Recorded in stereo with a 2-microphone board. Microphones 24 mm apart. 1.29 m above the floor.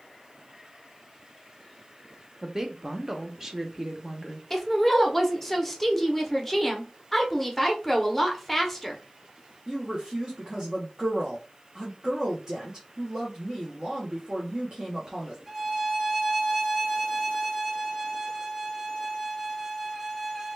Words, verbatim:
A big bundle, she repeated, wondering. If Marilla wasn't so stingy with her jam, I believe I'd grow a lot faster. You refused because of a girl. A girl, Dent, who loved me long before you came upon us.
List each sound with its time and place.
2.4 s a woman speaking: 20° right (ahead or behind), 0.7 m
4.5 s a woman speaking: 10° left (ahead or behind), 0.7 m
9.7 s a woman speaking: 25° right (ahead or behind), 0.7 m
15.5 s a violin: 5° right (ahead or behind), 0.7 m